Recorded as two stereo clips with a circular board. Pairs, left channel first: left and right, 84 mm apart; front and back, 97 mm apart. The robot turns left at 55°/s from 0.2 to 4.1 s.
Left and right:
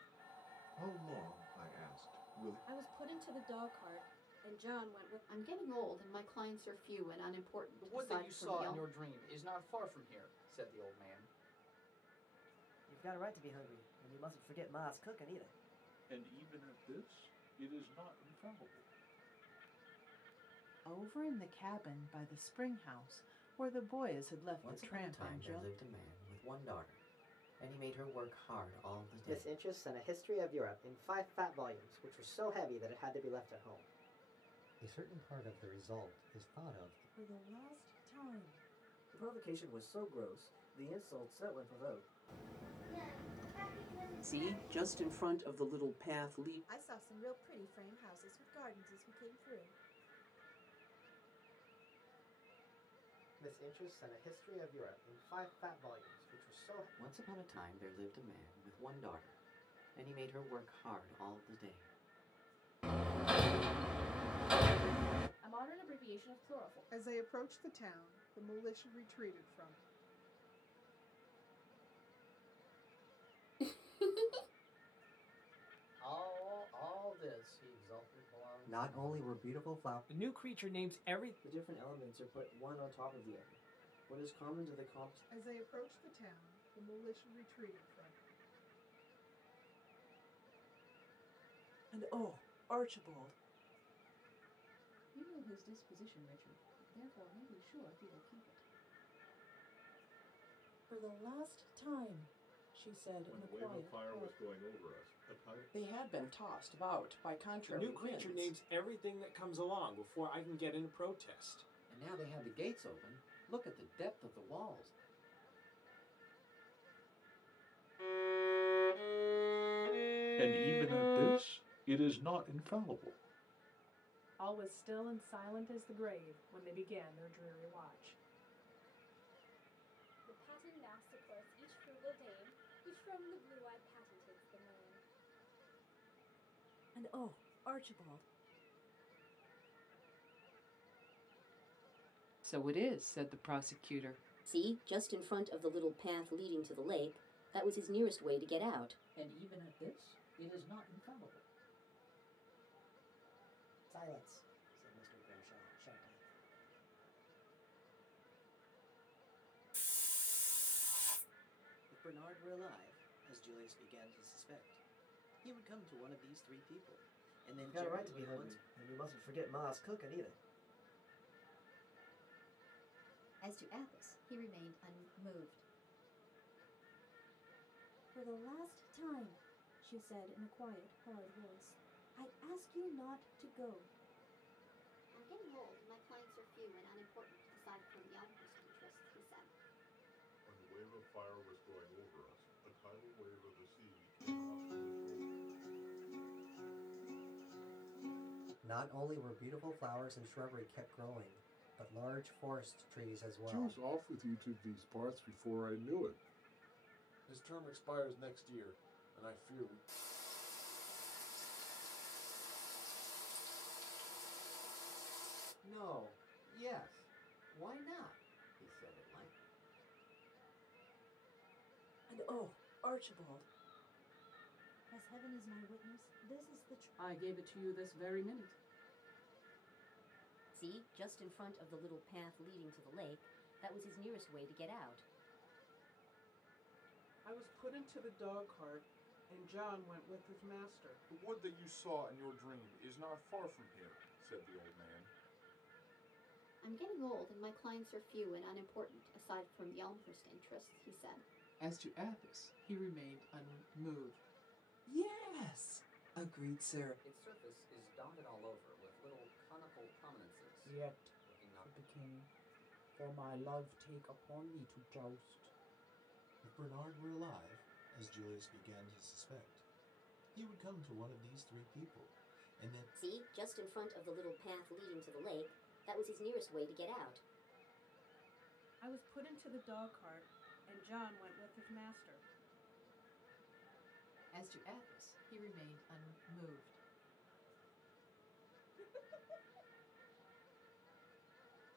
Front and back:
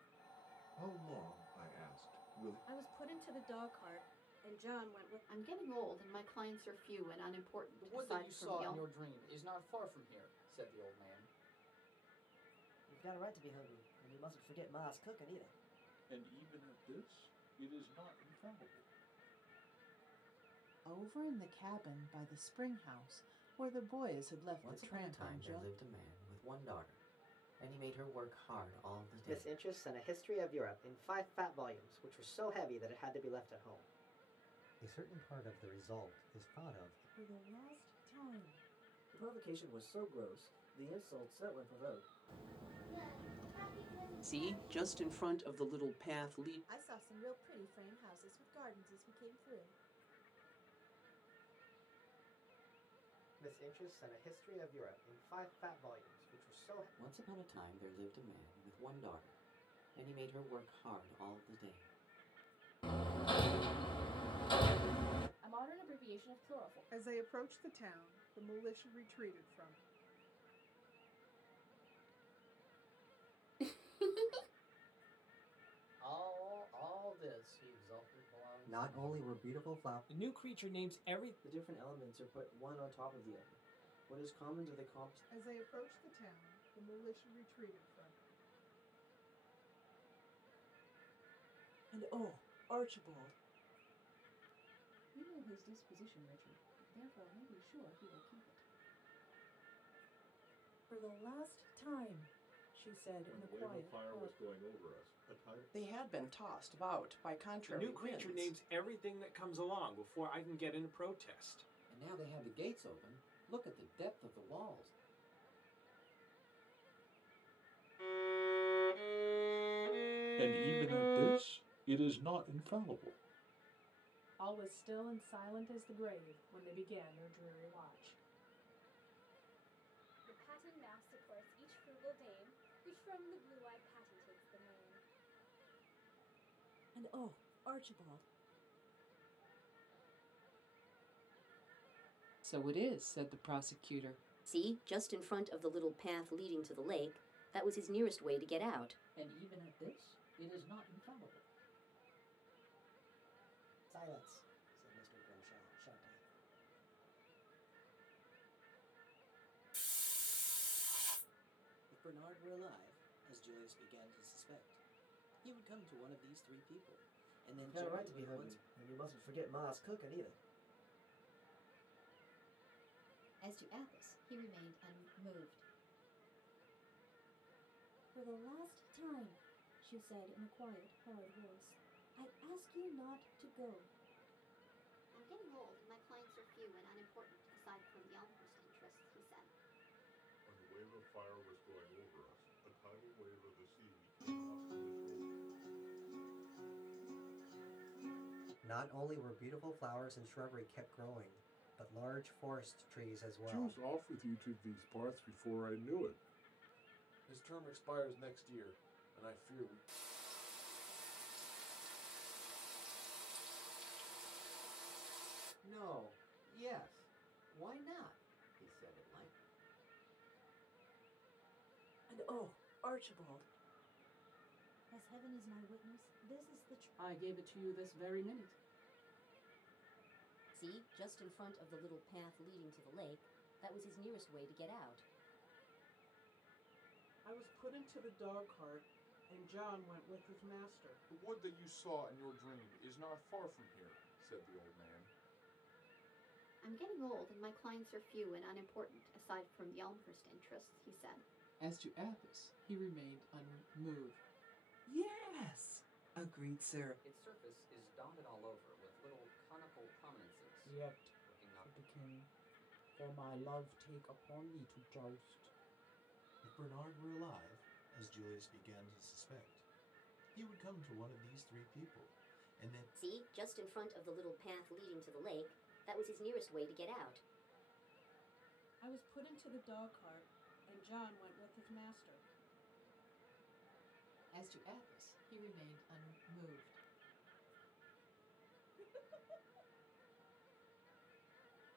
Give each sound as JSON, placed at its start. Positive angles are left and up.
{"t": 0.8, "sound": "a man speaking", "azimuth_deg": -40, "distance_m": 0.9}
{"t": 2.7, "sound": "a woman speaking", "azimuth_deg": -45, "distance_m": 0.6}
{"t": 5.3, "sound": "a woman speaking", "azimuth_deg": 75, "distance_m": 1.2}
{"t": 7.8, "sound": "a man speaking", "azimuth_deg": 170, "distance_m": 1.3}
{"t": 12.9, "sound": "a man speaking", "azimuth_deg": 25, "distance_m": 0.6}
{"t": 16.1, "sound": "a man speaking", "azimuth_deg": -155, "distance_m": 1.1}
{"t": 20.9, "sound": "a woman speaking", "azimuth_deg": 160, "distance_m": 0.7}
{"t": 24.6, "sound": "a man speaking", "azimuth_deg": 130, "distance_m": 1.7}
{"t": 29.3, "sound": "a man speaking", "azimuth_deg": -80, "distance_m": 0.7}
{"t": 34.8, "sound": "a man speaking", "azimuth_deg": -60, "distance_m": 0.8}
{"t": 37.2, "sound": "a woman speaking", "azimuth_deg": -175, "distance_m": 1.5}
{"t": 39.1, "sound": "a man speaking", "azimuth_deg": 145, "distance_m": 1.4}
{"t": 42.3, "sound": "a child speaking", "azimuth_deg": -175, "distance_m": 1.0}
{"t": 44.2, "sound": "a woman speaking", "azimuth_deg": -95, "distance_m": 0.5}
{"t": 46.7, "sound": "a woman speaking", "azimuth_deg": 135, "distance_m": 0.7}
{"t": 53.4, "sound": "a man speaking", "azimuth_deg": 60, "distance_m": 1.2}
{"t": 57.0, "sound": "a man speaking", "azimuth_deg": -165, "distance_m": 0.8}
{"t": 62.8, "sound": "hammering", "azimuth_deg": -10, "distance_m": 0.5}
{"t": 65.4, "sound": "a woman speaking", "azimuth_deg": 130, "distance_m": 1.1}
{"t": 66.9, "sound": "a woman speaking", "azimuth_deg": 125, "distance_m": 0.5}
{"t": 73.6, "sound": "a giggle", "azimuth_deg": 95, "distance_m": 1.1}
{"t": 76.0, "sound": "a man speaking", "azimuth_deg": 130, "distance_m": 1.8}
{"t": 78.7, "sound": "a man speaking", "azimuth_deg": 145, "distance_m": 0.8}
{"t": 80.1, "sound": "a man speaking", "azimuth_deg": 20, "distance_m": 0.6}
{"t": 81.4, "sound": "a man speaking", "azimuth_deg": 85, "distance_m": 0.8}
{"t": 85.3, "sound": "a woman speaking", "azimuth_deg": 60, "distance_m": 1.3}
{"t": 91.9, "sound": "a woman speaking", "azimuth_deg": -170, "distance_m": 1.0}
{"t": 95.1, "sound": "a woman speaking", "azimuth_deg": 130, "distance_m": 1.9}
{"t": 100.9, "sound": "a woman speaking", "azimuth_deg": -70, "distance_m": 0.7}
{"t": 103.3, "sound": "a man speaking", "azimuth_deg": 135, "distance_m": 0.9}
{"t": 105.7, "sound": "a woman speaking", "azimuth_deg": 85, "distance_m": 0.9}
{"t": 107.7, "sound": "a man speaking", "azimuth_deg": 75, "distance_m": 1.0}
{"t": 111.9, "sound": "a man speaking", "azimuth_deg": 170, "distance_m": 1.0}
{"t": 118.0, "sound": "a violin", "azimuth_deg": 50, "distance_m": 1.1}
{"t": 120.4, "sound": "a man speaking", "azimuth_deg": -165, "distance_m": 0.6}
{"t": 124.4, "sound": "a woman speaking", "azimuth_deg": -160, "distance_m": 1.1}
{"t": 130.2, "sound": "a woman speaking", "azimuth_deg": 105, "distance_m": 1.2}
{"t": 136.9, "sound": "a woman speaking", "azimuth_deg": 155, "distance_m": 0.6}
{"t": 142.4, "sound": "a woman speaking", "azimuth_deg": -160, "distance_m": 0.5}
{"t": 144.5, "sound": "a woman speaking", "azimuth_deg": -95, "distance_m": 0.5}
{"t": 149.2, "sound": "a man speaking", "azimuth_deg": 120, "distance_m": 1.2}
{"t": 153.9, "sound": "a man speaking", "azimuth_deg": 130, "distance_m": 1.8}
{"t": 159.7, "sound": "a hiss", "azimuth_deg": 85, "distance_m": 1.4}
{"t": 161.9, "sound": "a man speaking", "azimuth_deg": -165, "distance_m": 0.6}
{"t": 167.6, "sound": "a man speaking", "azimuth_deg": -165, "distance_m": 1.4}
{"t": 173.4, "sound": "a woman speaking", "azimuth_deg": 155, "distance_m": 1.1}
{"t": 178.2, "sound": "a woman speaking", "azimuth_deg": 145, "distance_m": 1.2}
{"t": 185.1, "sound": "a woman speaking", "azimuth_deg": 95, "distance_m": 1.2}
{"t": 190.4, "sound": "a man speaking", "azimuth_deg": 125, "distance_m": 1.5}
{"t": 194.2, "sound": "a guitar", "azimuth_deg": 140, "distance_m": 1.0}
{"t": 198.6, "sound": "a man speaking", "azimuth_deg": -75, "distance_m": 0.8}
{"t": 203.5, "sound": "a man speaking", "azimuth_deg": -55, "distance_m": 0.5}
{"t": 207.3, "sound": "a man speaking", "azimuth_deg": 65, "distance_m": 1.1}
{"t": 209.9, "sound": "frying", "azimuth_deg": 100, "distance_m": 0.9}
{"t": 215.6, "sound": "a man speaking", "azimuth_deg": 135, "distance_m": 1.8}
{"t": 222.1, "sound": "a woman speaking", "azimuth_deg": 70, "distance_m": 1.1}
{"t": 224.9, "sound": "a woman speaking", "azimuth_deg": 140, "distance_m": 0.7}
{"t": 227.0, "sound": "a woman speaking", "azimuth_deg": 130, "distance_m": 1.9}
{"t": 230.5, "sound": "a woman speaking", "azimuth_deg": 20, "distance_m": 0.8}
{"t": 237.2, "sound": "a woman speaking", "azimuth_deg": -145, "distance_m": 0.8}
{"t": 241.1, "sound": "a man speaking", "azimuth_deg": -45, "distance_m": 0.8}
{"t": 246.6, "sound": "a woman speaking", "azimuth_deg": 75, "distance_m": 1.1}
{"t": 251.6, "sound": "a woman speaking", "azimuth_deg": 180, "distance_m": 1.4}
{"t": 254.9, "sound": "a woman speaking", "azimuth_deg": 105, "distance_m": 0.9}
{"t": 257.0, "sound": "a man speaking", "azimuth_deg": 80, "distance_m": 1.3}
{"t": 260.6, "sound": "a woman speaking", "azimuth_deg": -50, "distance_m": 0.6}
{"t": 266.4, "sound": "a man speaking", "azimuth_deg": -65, "distance_m": 0.9}
{"t": 272.9, "sound": "a woman speaking", "azimuth_deg": 80, "distance_m": 1.1}
{"t": 278.8, "sound": "a woman speaking", "azimuth_deg": -20, "distance_m": 0.6}
{"t": 284.3, "sound": "a woman speaking", "azimuth_deg": 160, "distance_m": 1.2}
{"t": 288.8, "sound": "a giggle", "azimuth_deg": 115, "distance_m": 1.0}